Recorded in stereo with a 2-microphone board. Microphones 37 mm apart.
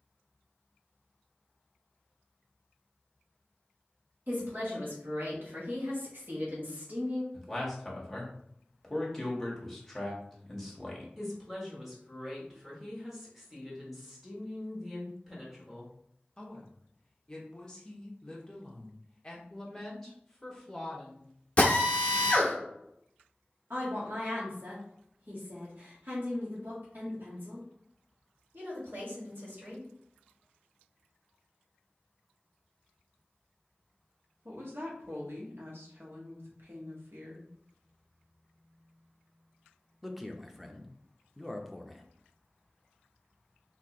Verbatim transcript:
His pleasure was great, for he has succeeded in stinging. At last, however, poor Gilbert was trapped and slain. His pleasure was great, for he has succeeded in stinging the impenetrable. However, it was he lived alone, and lament for Flodden. I want my answer, he said, handing me the book and the pencil. You know the place and its history. What was that, Poldy? Asked Helen with a pang of fear. Look here, my friend. You are a poor man.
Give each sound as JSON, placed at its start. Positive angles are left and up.
{"t": 4.3, "sound": "a woman speaking", "side_deg": -55, "distance_m": 1.3}
{"t": 7.3, "sound": "a man speaking", "side_deg": 10, "distance_m": 1.3}
{"t": 11.2, "sound": "a woman speaking", "side_deg": -5, "distance_m": 1.4}
{"t": 16.4, "sound": "a woman speaking", "side_deg": 20, "distance_m": 0.9}
{"t": 19.5, "sound": "a woman speaking", "side_deg": 5, "distance_m": 0.9}
{"t": 21.6, "sound": "a drill", "side_deg": 40, "distance_m": 1.0}
{"t": 23.7, "sound": "a woman speaking", "side_deg": -60, "distance_m": 1.4}
{"t": 28.5, "sound": "a woman speaking", "side_deg": -60, "distance_m": 1.7}
{"t": 34.5, "sound": "a woman speaking", "side_deg": -75, "distance_m": 1.3}
{"t": 40.0, "sound": "a man speaking", "side_deg": -5, "distance_m": 0.5}